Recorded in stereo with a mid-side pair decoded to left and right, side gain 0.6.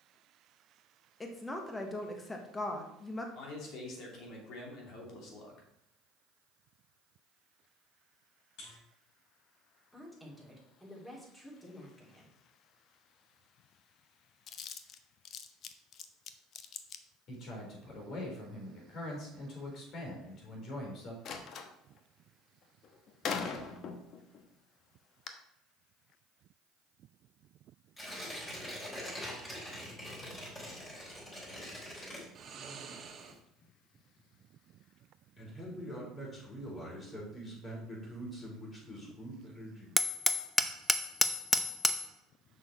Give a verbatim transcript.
It's not that I don't accept God. You must. On his face there came a grim and hopeless look. Aunt entered, and the rest trooped in after him. He tried to put away from him the occurrence and to expand and to enjoy himself. And Henriot next realized that these magnitudes in which this group energy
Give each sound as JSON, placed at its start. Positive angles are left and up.
{"t": 1.2, "sound": "a woman speaking", "azimuth_deg": 20, "distance_m": 1.6}
{"t": 3.4, "sound": "a man speaking", "azimuth_deg": 60, "distance_m": 3.0}
{"t": 8.6, "sound": "a buzzer", "azimuth_deg": 60, "distance_m": 4.5}
{"t": 9.9, "sound": "a woman speaking", "azimuth_deg": 10, "distance_m": 3.5}
{"t": 14.5, "sound": "chewing", "azimuth_deg": 50, "distance_m": 0.7}
{"t": 17.3, "sound": "a man speaking", "azimuth_deg": 55, "distance_m": 4.0}
{"t": 21.2, "sound": "a door slam", "azimuth_deg": 55, "distance_m": 1.0}
{"t": 28.0, "sound": "tearing paper", "azimuth_deg": 20, "distance_m": 4.0}
{"t": 32.4, "sound": "snoring", "azimuth_deg": -40, "distance_m": 1.2}
{"t": 35.4, "sound": "a man speaking", "azimuth_deg": 35, "distance_m": 4.5}
{"t": 40.0, "sound": "hammering", "azimuth_deg": 5, "distance_m": 0.7}